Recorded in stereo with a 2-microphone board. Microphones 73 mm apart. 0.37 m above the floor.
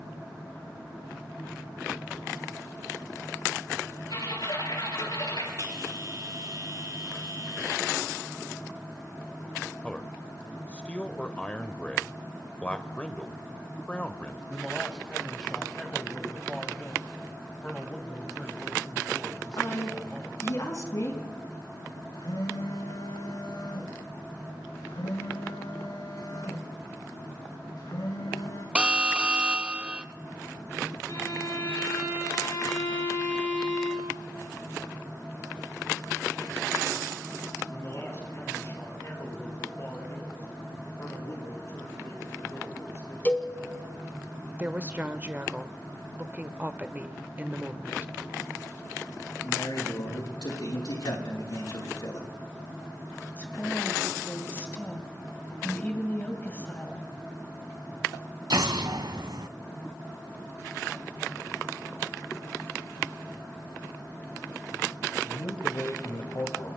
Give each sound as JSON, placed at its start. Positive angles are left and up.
{"t": 4.1, "sound": "typing on a keyboard", "side_deg": 65, "distance_m": 6.5}
{"t": 5.6, "sound": "a bell", "side_deg": -60, "distance_m": 7.0}
{"t": 9.8, "sound": "a man speaking", "side_deg": 20, "distance_m": 1.1}
{"t": 14.5, "sound": "a man speaking", "side_deg": 10, "distance_m": 1.8}
{"t": 19.6, "sound": "a woman speaking", "side_deg": 50, "distance_m": 4.0}
{"t": 22.1, "sound": "a phone buzzing", "side_deg": 85, "distance_m": 9.5}
{"t": 28.8, "sound": "an alarm", "side_deg": -15, "distance_m": 0.5}
{"t": 31.1, "sound": "a violin", "side_deg": 80, "distance_m": 4.5}
{"t": 37.7, "sound": "a man speaking", "side_deg": 40, "distance_m": 8.0}
{"t": 43.2, "sound": "a cowbell", "side_deg": 25, "distance_m": 1.6}
{"t": 44.6, "sound": "a woman speaking", "side_deg": -25, "distance_m": 1.0}
{"t": 49.4, "sound": "a man speaking", "side_deg": 65, "distance_m": 6.5}
{"t": 53.4, "sound": "a woman speaking", "side_deg": 25, "distance_m": 1.7}
{"t": 58.5, "sound": "an explosion", "side_deg": -75, "distance_m": 1.1}
{"t": 65.3, "sound": "a man speaking", "side_deg": 60, "distance_m": 2.0}